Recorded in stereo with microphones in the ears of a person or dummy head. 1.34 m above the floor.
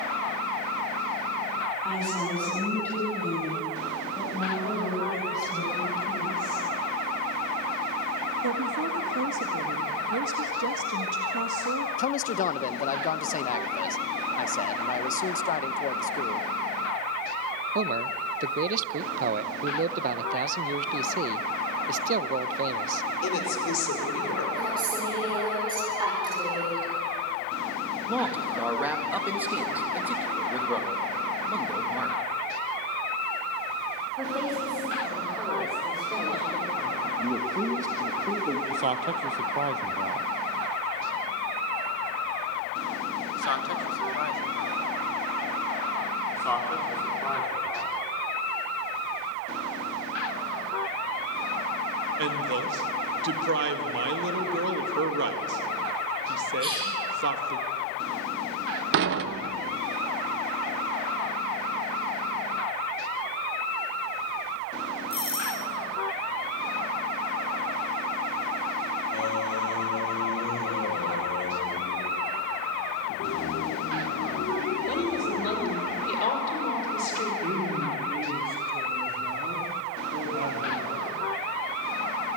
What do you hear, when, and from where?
1.8 s a woman speaking: 10° left (ahead or behind), 9.5 m; by 6.6 s 30° left (ahead or behind), 8.5 m
8.4 s a woman speaking: 70° right (ahead or behind), 1.6 m
12.0 s a man speaking: 35° left (ahead or behind), 1.0 m
17.8 s a man speaking: 35° right (ahead or behind), 0.7 m
23.2 s a woman speaking: 80° left, 5.5 m
24.5 s a woman speaking: 25° right (ahead or behind), 5.5 m
28.1 s a man speaking: 10° right (ahead or behind), 2 m
34.2 s a woman speaking: 5° right (ahead or behind), 4 m
37.2 s a man speaking: 20° right (ahead or behind), 1.6 m
38.7 s a man speaking: 40° right (ahead or behind), 0.6 m
43.4 s a man speaking: 70° left (ahead or behind), 2.5 m
46.3 s a man speaking: 10° left (ahead or behind), 4.5 m
52.2 s a woman speaking: 55° right (ahead or behind), 2 m
56.6 s a cough: 30° right (ahead or behind), 6 m
58.9 s dishes clattering: 50° right (ahead or behind), 0.7 m
65.1 s a doorbell: 25° left (ahead or behind), 4.5 m
69.1 s singing: 55° left (ahead or behind), 1.1 m
74.9 s a woman speaking: 45° left (ahead or behind), 6 m
77.4 s a woman speaking: 50° right (ahead or behind), 3.5 m